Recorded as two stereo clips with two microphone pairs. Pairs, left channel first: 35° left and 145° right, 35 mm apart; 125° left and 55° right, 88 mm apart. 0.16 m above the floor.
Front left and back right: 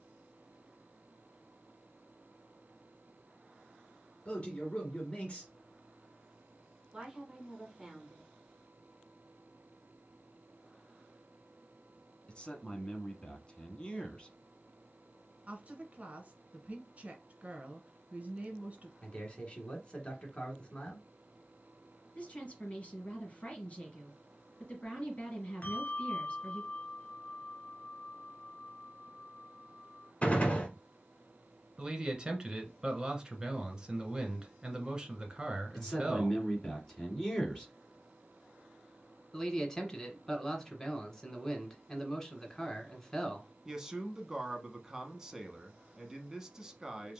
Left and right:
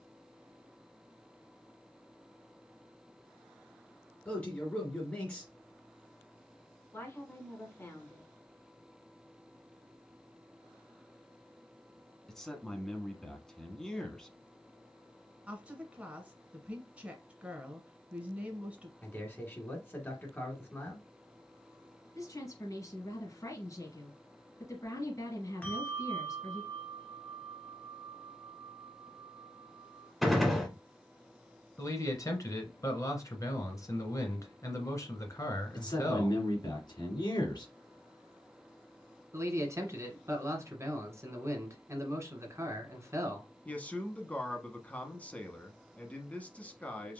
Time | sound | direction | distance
4.2 | a man speaking | 70° left | 1.8 m
6.9 | a woman speaking | 150° left | 1.7 m
12.3 | a man speaking | 45° left | 1.1 m
15.5 | a woman speaking | 125° right | 1.6 m
19.0 | a man speaking | 75° left | 1.5 m
22.1 | a woman speaking | 85° left | 2.5 m
25.6 | a bell | 55° left | 1.1 m
30.2 | a gunshot | 35° left | 1.3 m
31.8 | a man speaking | 155° left | 1.5 m
35.7 | a man speaking | 110° left | 3 m
39.3 | a man speaking | 35° right | 1.5 m
43.6 | a man speaking | 165° left | 1.1 m